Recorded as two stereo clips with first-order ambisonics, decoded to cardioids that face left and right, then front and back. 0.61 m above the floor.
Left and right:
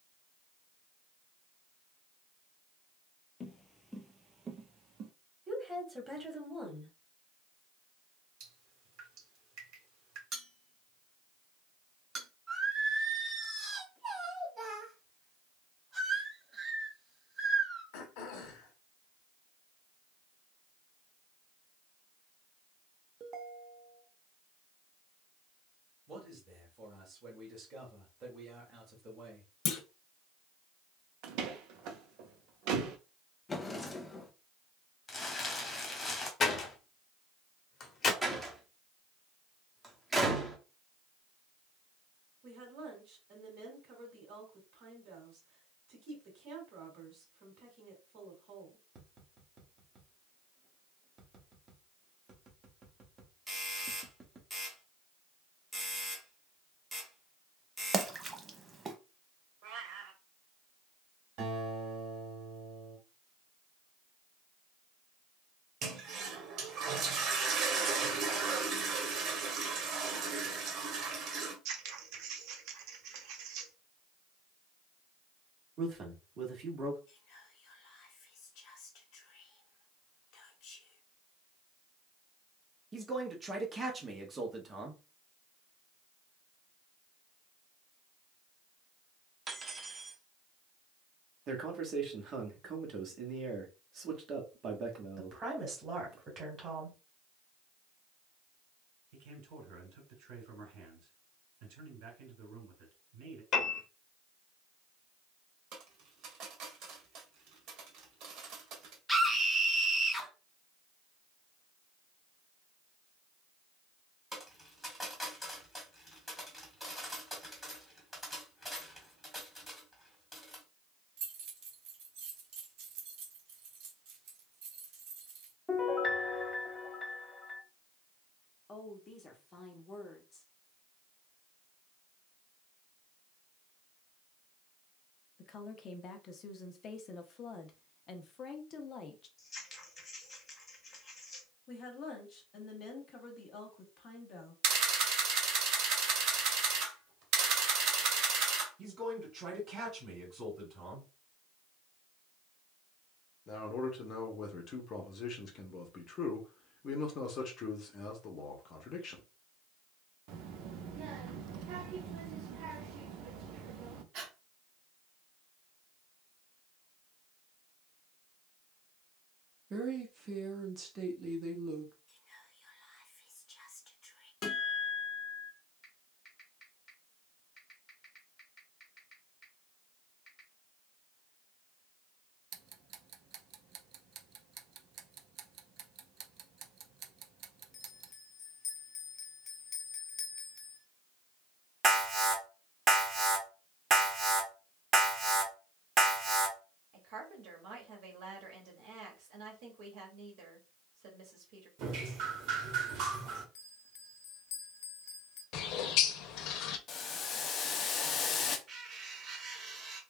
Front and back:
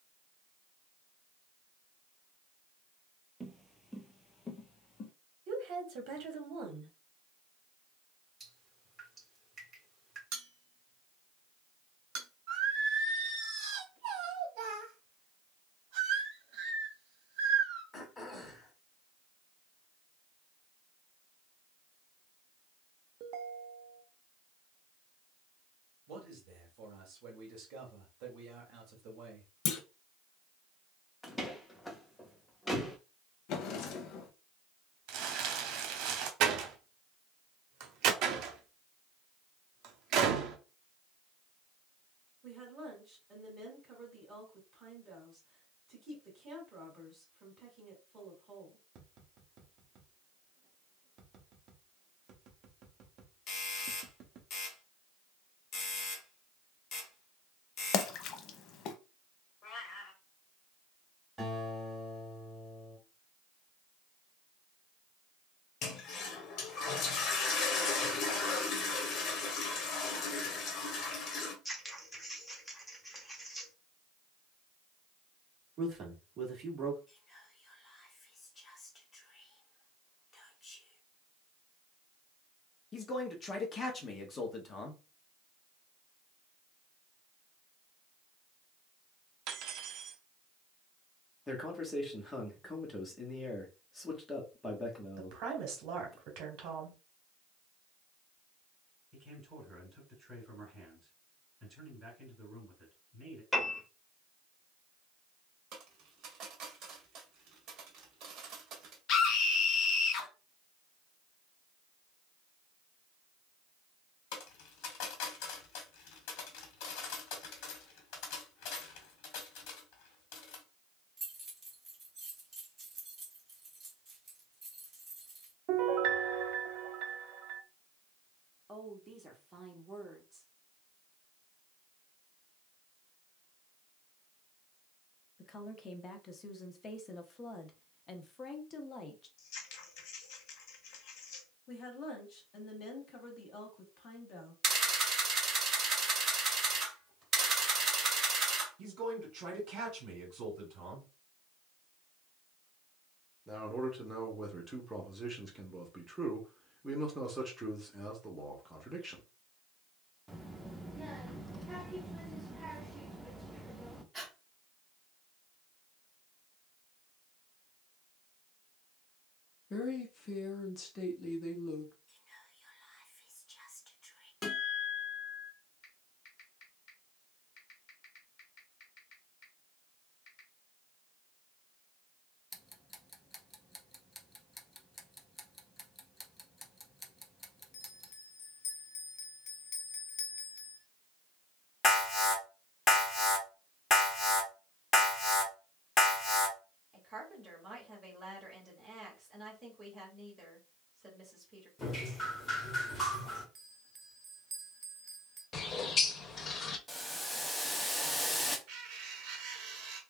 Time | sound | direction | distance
3.4 | footsteps | 110° left | 0.6 m
5.5 | a woman speaking | 170° right | 1.4 m
8.4 | dripping | 105° right | 1.9 m
10.3 | a bell | 160° right | 1.9 m
12.5 | singing | 165° right | 1.4 m
17.9 | throat clearing | 70° left | 1.1 m
23.2 | a ringtone | 150° right | 0.7 m
26.1 | a man speaking | 155° right | 1.5 m
29.6 | a clunk | 40° left | 0.5 m
31.2 | a door slam | 85° right | 0.8 m
33.5 | a drawer | 15° left | 0.7 m
35.1 | crumpling | 165° left | 0.9 m
36.4 | a door slam | 150° left | 0.7 m
38.2 | a door slam | 170° right | 0.8 m
42.4 | a woman speaking | 115° right | 2 m
49.0 | tapping | 150° right | 0.9 m
53.5 | a doorbell | 5° right | 1.3 m
57.9 | a splash | 20° right | 0.6 m
59.6 | a cat meowing | 60° right | 1.1 m
61.4 | a guitar | 105° right | 2 m
65.8 | a toilet flushing | 45° right | 1.1 m
71.7 | scissors | 90° right | 0.9 m
75.8 | a man speaking | 135° right | 1.6 m
77.1 | whispering | 70° left | 1.4 m
82.9 | a man speaking | 30° right | 0.8 m
89.5 | cutlery clinking | 155° right | 0.6 m
91.5 | a man speaking | 70° right | 1.1 m
95.2 | a woman speaking | 155° right | 1.8 m
99.1 | a man speaking | 100° right | 2 m
103.5 | a piano | 80° left | 1.4 m
105.7 | a dropped coin | 130° right | 1.2 m
109.1 | a scream | straight ahead | 0.8 m
114.3 | a dropped coin | straight ahead | 1.5 m
121.2 | keys jangling | 105° right | 2.0 m
125.7 | a piano | 175° left | 0.7 m
128.7 | a woman speaking | 115° left | 1.0 m
135.4 | a woman speaking | 50° left | 0.7 m
139.4 | scissors | 15° left | 1.0 m
141.7 | a woman speaking | 40° left | 1.6 m
144.6 | a camera shutter | 110° right | 2.0 m
148.8 | a man speaking | 155° right | 2 m
153.5 | a man speaking | 105° left | 0.9 m
160.3 | a child speaking | 95° right | 0.7 m
164.1 | breathing | 100° right | 1.4 m
169.7 | a woman speaking | 40° right | 0.9 m
172.1 | whispering | 50° left | 0.7 m
174.4 | a guitar | 60° left | 1.6 m
175.8 | typing on a keyboard | 5° left | 1.7 m
182.5 | ticking | 85° right | 0.5 m
187.7 | a bell | 20° left | 0.8 m
191.8 | an alarm | 50° right | 1.4 m
196.9 | a woman speaking | 100° right | 1.7 m
201.8 | dripping | 75° right | 1.3 m
203.6 | a bell | 115° left | 0.6 m
205.5 | a bird | 60° left | 0.5 m
206.9 | boiling | 80° left | 0.5 m
208.7 | cutlery clinking | 160° right | 1.9 m